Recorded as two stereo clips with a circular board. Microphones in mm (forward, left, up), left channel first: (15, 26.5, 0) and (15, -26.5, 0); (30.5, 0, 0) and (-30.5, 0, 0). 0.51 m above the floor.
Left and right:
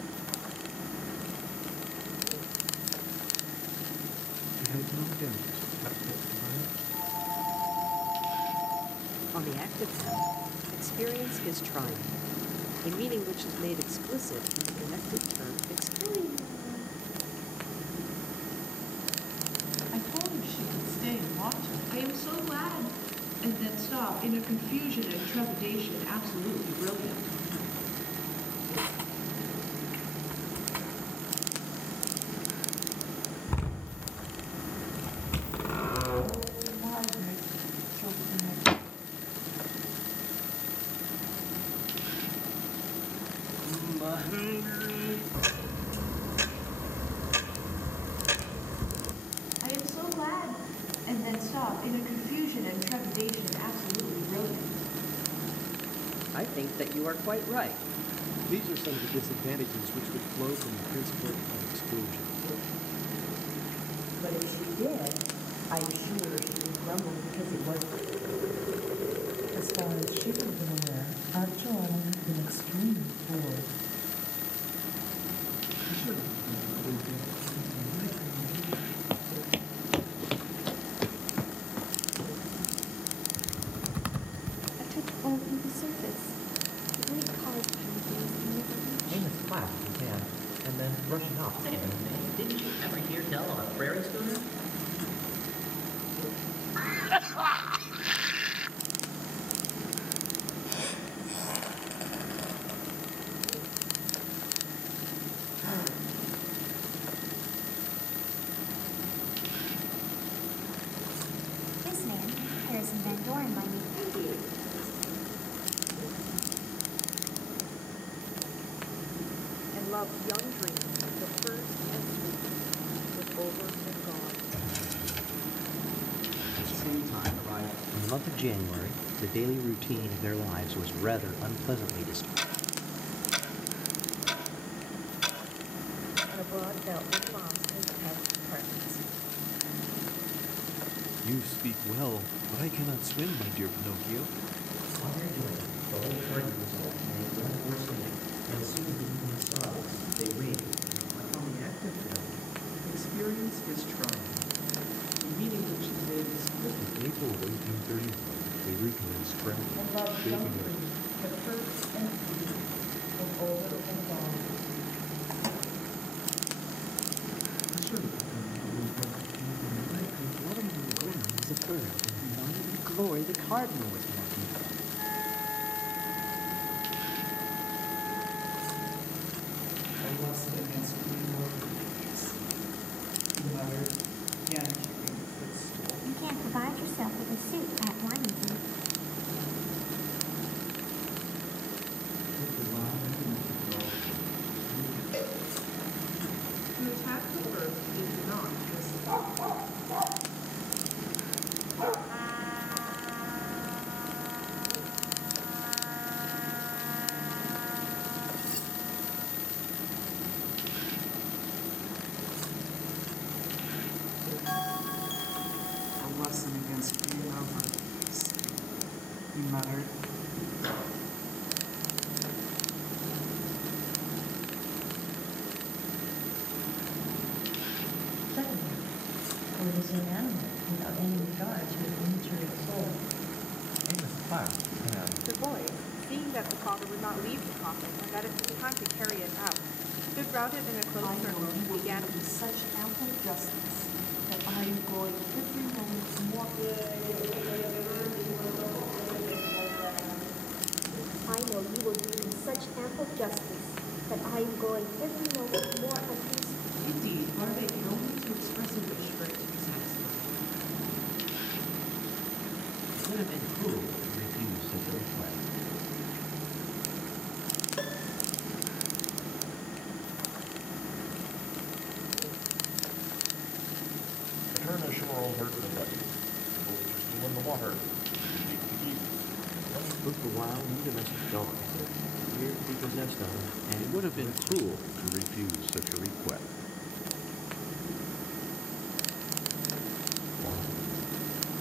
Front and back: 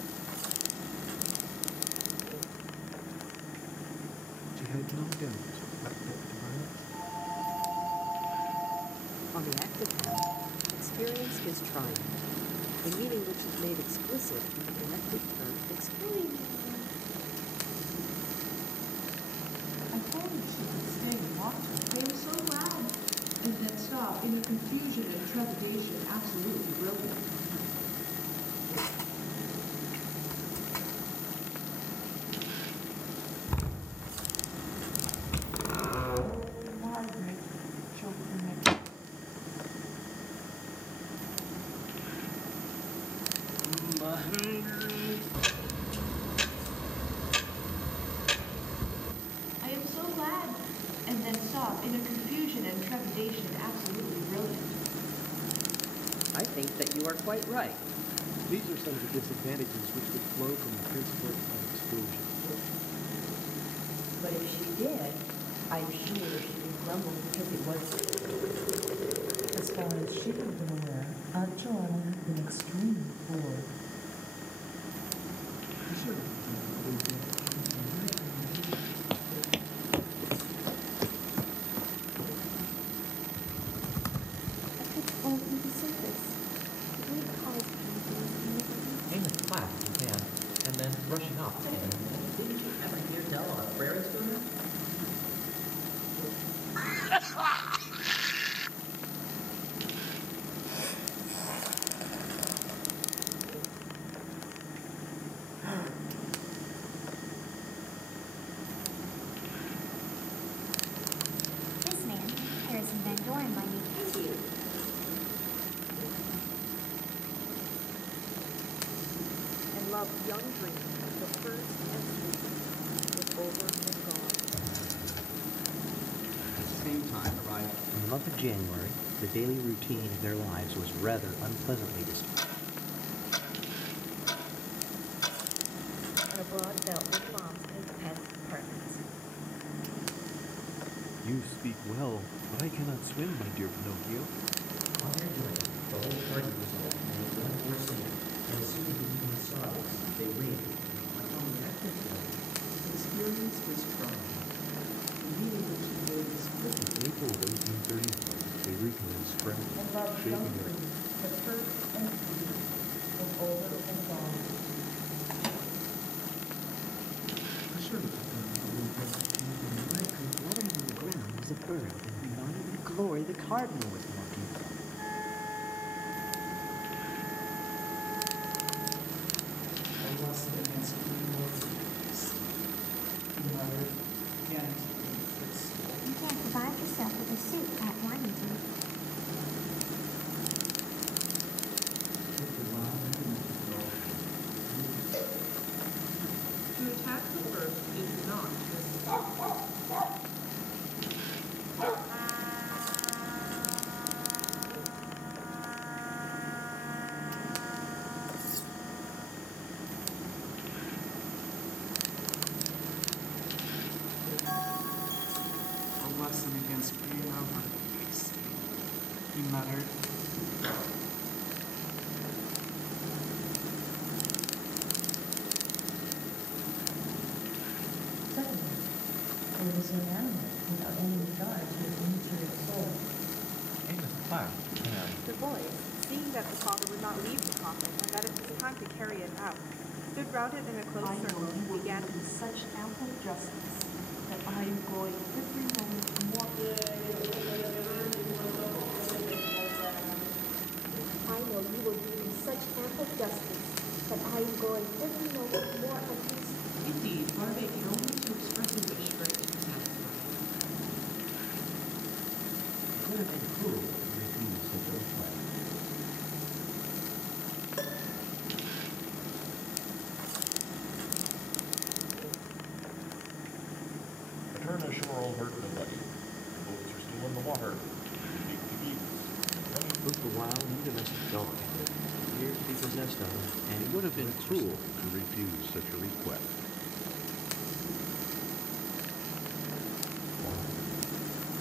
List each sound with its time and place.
4.6 s a man speaking: 105° left, 1.0 m; by 6.8 s 5° right, 1.5 m
6.9 s a phone ringing: 105° left, 9 m
9.3 s a man speaking: straight ahead, 0.9 m
16.0 s a child speaking: 115° right, 0.9 m
19.9 s a woman speaking: 170° left, 3 m
21.9 s a woman speaking: 170° left, 5 m
28.7 s crushing: 40° right, 3.5 m
33.5 s a door slam: 50° left, 3.5 m
36.6 s a woman speaking: 65° left, 3.5 m
38.6 s a door slam: 75° left, 0.7 m
43.6 s singing: 120° right, 1.4 m
45.3 s ticking: 80° right, 1.8 m
49.6 s a woman speaking: 115° left, 5 m
56.3 s a woman speaking: 65° left, 1.0 m
58.5 s a man speaking: 10° left, 0.8 m
64.2 s a woman speaking: 120° right, 2.5 m
67.9 s boiling: 95° right, 1.3 m
69.5 s a woman speaking: 130° left, 3 m
75.9 s a man speaking: 35° left, 7 m
78.7 s footsteps: 65° right, 0.9 m; by 82.3 s 150° left, 2.0 m
83.4 s typing on a keyboard: 30° right, 1.1 m
84.8 s a woman speaking: straight behind, 1.4 m
89.1 s a man speaking: 105° right, 2.5 m
91.6 s a man speaking: straight behind, 6.5 m
96.8 s a cough: 80° right, 0.6 m
100.7 s a squeak: 50° left, 6 m
105.6 s a gasp: 120° left, 1.8 m
111.8 s a woman speaking: 120° right, 3.5 m
113.9 s a woman speaking: 75° left, 6 m
119.8 s a woman speaking: 45° left, 1.0 m
124.5 s a drawer: straight ahead, 2 m
126.6 s a man speaking: 70° right, 4 m
127.9 s a man speaking: 35° left, 0.7 m
132.4 s ticking: 5° right, 3 m
136.3 s a woman speaking: 120° right, 2 m
141.2 s a man speaking: 5° left, 0.7 m
145.0 s a man speaking: 125° left, 7.5 m
151.3 s a man speaking: 175° left, 6 m
156.8 s a man speaking: 140° right, 1.1 m
159.8 s a woman speaking: 75° left, 3 m
165.3 s a microwave: 100° right, 2.5 m
167.7 s a man speaking: 85° left, 6 m
170.4 s a man speaking: 135° right, 1.3 m
175.0 s a flute: 135° right, 1.4 m
180.0 s a woman speaking: 145° left, 8 m
186.1 s a woman speaking: 40° right, 3 m
192.4 s a man speaking: 140° left, 5.5 m
195.1 s a cowbell: 35° left, 7 m
196.7 s a woman speaking: 70° left, 5 m
199.1 s a dog barking: 70° right, 4 m
202.1 s a trumpet: 135° right, 2.5 m
208.3 s cutlery clinking: 20° left, 6.5 m
214.5 s a bell: 165° right, 4.5 m
216.0 s a woman speaking: 75° right, 4.5 m
220.6 s a microwave: 75° left, 5 m
228.3 s a woman speaking: 165° left, 4 m
233.9 s a man speaking: 120° right, 3 m
235.3 s a woman speaking: 145° left, 1.1 m
241.0 s a woman speaking: 60° left, 3.5 m
246.6 s laughter: 80° left, 7.5 m
249.3 s a cat meowing: 60° right, 3 m
251.3 s a woman speaking: straight behind, 2 m
255.5 s a piano: 45° left, 8.5 m
256.9 s a woman speaking: 65° left, 5.5 m
262.9 s a man speaking: 175° left, 3.5 m
267.8 s a piano: 30° left, 2 m
274.5 s a man speaking: 50° left, 2 m
280.0 s a man speaking: 65° left, 1.6 m
283.8 s a man speaking: 45° left, 0.7 m
290.4 s knocking: 155° left, 8.5 m